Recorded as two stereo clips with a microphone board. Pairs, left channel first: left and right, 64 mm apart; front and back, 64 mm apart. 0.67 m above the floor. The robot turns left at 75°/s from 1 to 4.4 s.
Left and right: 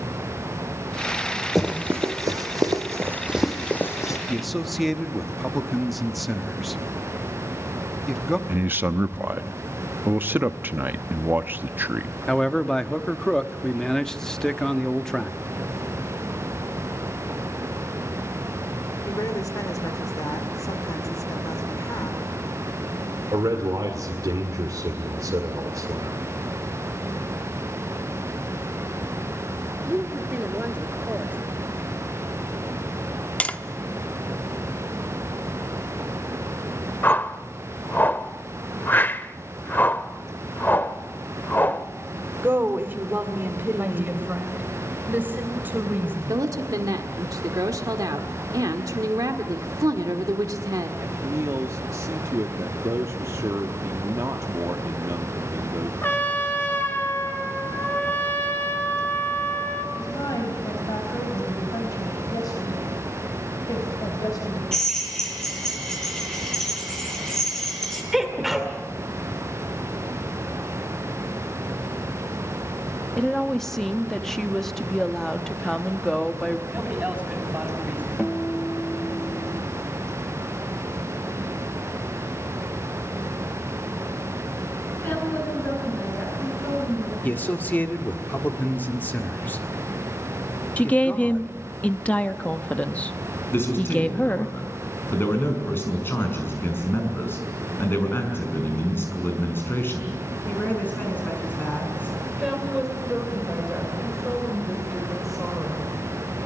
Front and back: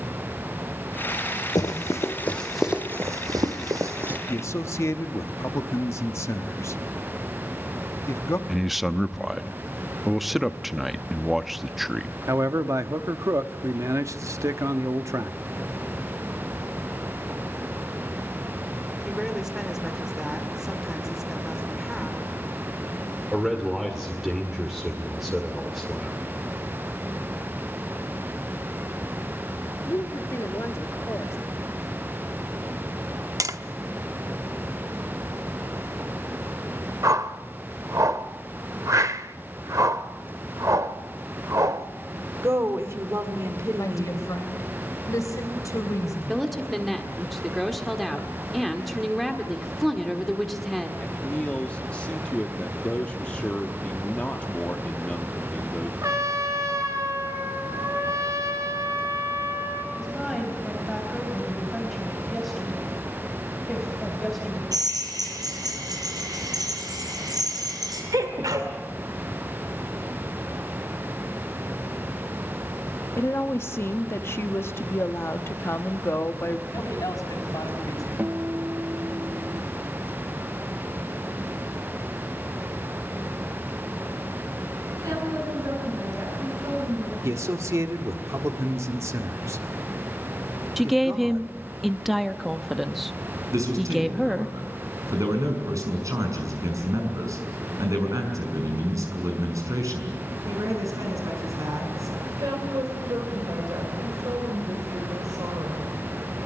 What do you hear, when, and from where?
1.6 s running footsteps: 5° right, 2.5 m; by 4.2 s 115° left, 2.0 m
4.3 s a man speaking: 10° left, 0.9 m; by 8.4 s straight ahead, 0.9 m
8.5 s a man speaking: 95° right, 0.7 m
12.3 s a man speaking: 170° left, 0.9 m
19.1 s a woman speaking: 95° left, 2.5 m
23.3 s a man speaking: 95° right, 2 m
29.9 s a woman speaking: 35° right, 1.3 m
33.4 s tapping: 160° left, 0.9 m
37.0 s a whoosh: 150° left, 0.7 m
42.4 s a woman speaking: 140° right, 2 m
43.8 s a woman speaking: 30° right, 3.5 m
46.3 s a woman speaking: 90° right, 1.5 m
51.0 s a man speaking: 65° right, 1.0 m
56.0 s a trumpet: 150° left, 3.5 m
60.0 s a woman speaking: 90° left, 3.5 m
64.7 s a drill: 170° left, 9 m
68.1 s a sneeze: 175° right, 2 m
73.2 s a woman speaking: 10° left, 1.0 m
76.7 s a man speaking: 15° right, 4.5 m
78.2 s a guitar: 155° left, 1.0 m
84.9 s a woman speaking: 150° left, 8.5 m
87.2 s a man speaking: 145° left, 1.7 m
90.8 s a woman speaking: 95° left, 0.8 m
93.5 s a man speaking: 145° left, 6 m
100.5 s a woman speaking: 150° left, 6.5 m
102.2 s a woman speaking: 175° right, 3.5 m